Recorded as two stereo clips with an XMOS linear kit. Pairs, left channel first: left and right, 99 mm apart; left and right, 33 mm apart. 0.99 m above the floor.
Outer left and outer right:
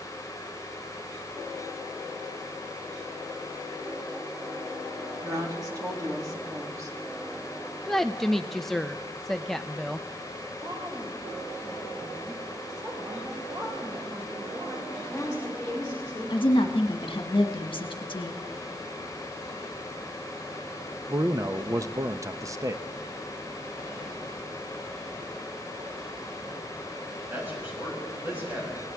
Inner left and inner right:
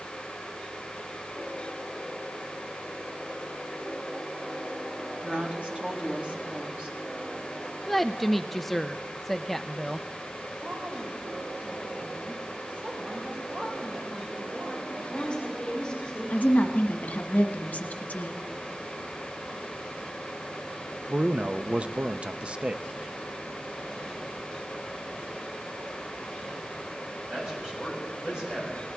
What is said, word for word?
Ron has told you, I suppose. Glad to meet you, sir, said Cap'n Bill. I did not think I could have lived under such fatigue. Bruno was burnt at the stake. That's your sword. Let's have it.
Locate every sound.
5.2 s a woman speaking: 35° right (ahead or behind), 2.5 m
7.9 s a woman speaking: 5° left (ahead or behind), 0.5 m
10.6 s a woman speaking: 45° right (ahead or behind), 4.5 m
14.9 s a woman speaking: 20° left (ahead or behind), 6.5 m
16.3 s a woman speaking: 60° left (ahead or behind), 1.4 m
21.1 s a man speaking: 35° right (ahead or behind), 0.7 m
27.3 s a man speaking: 20° right (ahead or behind), 7 m